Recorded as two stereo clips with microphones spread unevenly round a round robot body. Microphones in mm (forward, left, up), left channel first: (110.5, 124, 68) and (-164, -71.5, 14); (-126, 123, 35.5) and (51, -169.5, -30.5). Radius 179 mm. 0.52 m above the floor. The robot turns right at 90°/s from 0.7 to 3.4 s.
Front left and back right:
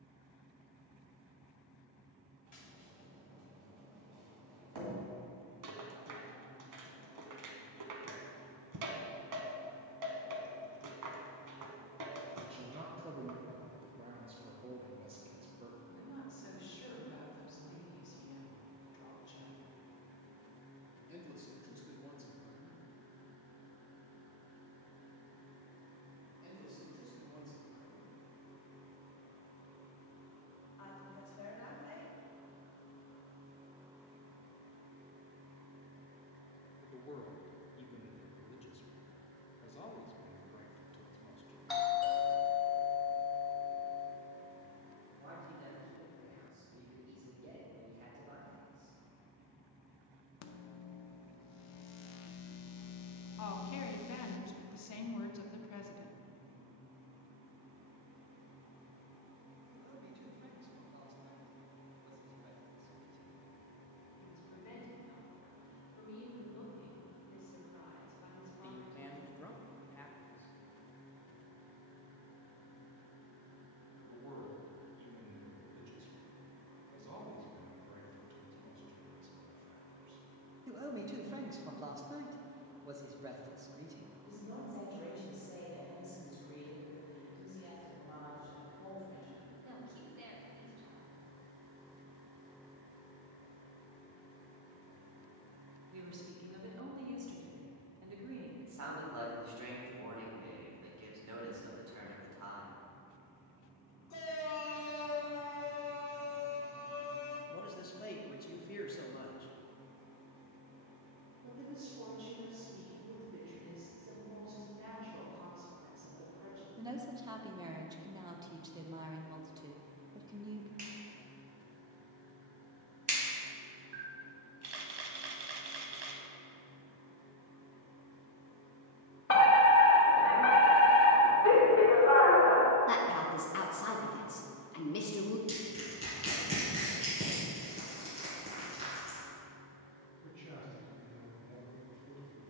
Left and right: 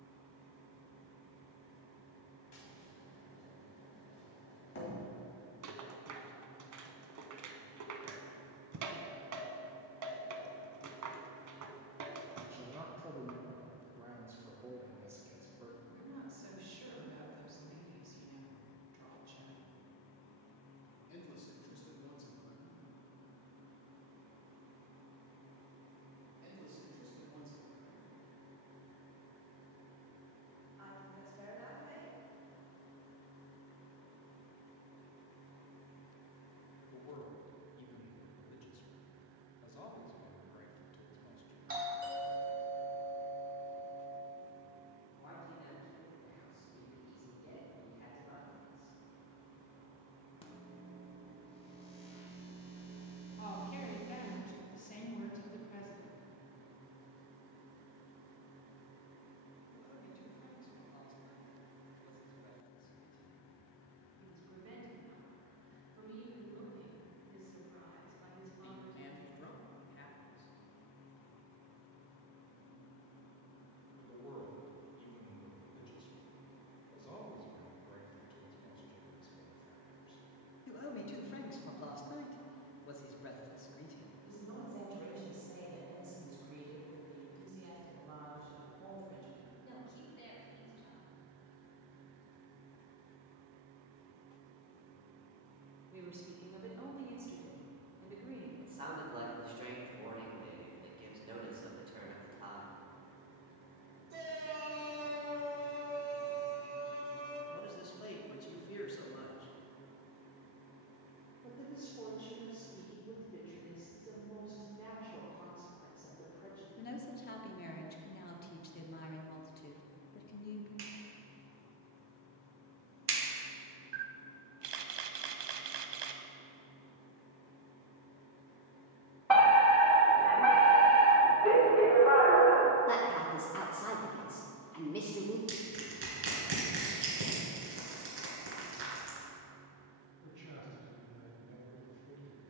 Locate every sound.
2.5 s tapping: 105° left, 2 m; by 5.1 s 175° right, 2 m
5.6 s a rattle: 105° right, 0.7 m
12.4 s a man speaking: 110° right, 0.7 m
15.9 s a woman speaking: 25° right, 1.7 m
21.1 s a man speaking: 150° left, 1.1 m
26.4 s a man speaking: 45° right, 2 m
30.8 s a woman speaking: 10° left, 1.6 m
36.8 s a man speaking: 110° left, 1.0 m
41.7 s a doorbell: 70° right, 1.7 m
45.2 s a man speaking: straight behind, 1.6 m
50.4 s a microwave: 40° left, 0.6 m
53.4 s a woman speaking: 50° left, 0.8 m
59.7 s a man speaking: 170° right, 1.3 m
64.2 s a woman speaking: 10° right, 1.8 m
68.6 s a man speaking: 135° left, 0.7 m
74.0 s a man speaking: 155° right, 1.9 m
80.7 s a man speaking: 160° left, 0.8 m
84.2 s a woman speaking: 30° right, 2.0 m
89.6 s a woman speaking: 175° right, 2 m
95.9 s a woman speaking: 130° right, 1.0 m
98.6 s a man speaking: 125° right, 1.6 m
104.1 s a shout: 10° right, 1.6 m
107.5 s a man speaking: 90° left, 0.9 m
111.4 s a woman speaking: 145° right, 1.3 m
116.8 s a woman speaking: 175° left, 0.6 m
120.8 s a clap: 90° right, 1.1 m
123.9 s a camera shutter: 90° right, 0.6 m
129.3 s a fire alarm: 10° left, 1.8 m
132.9 s a woman speaking: 20° left, 0.7 m
135.5 s crushing: 70° right, 1.8 m
140.2 s a man speaking: 110° right, 2.0 m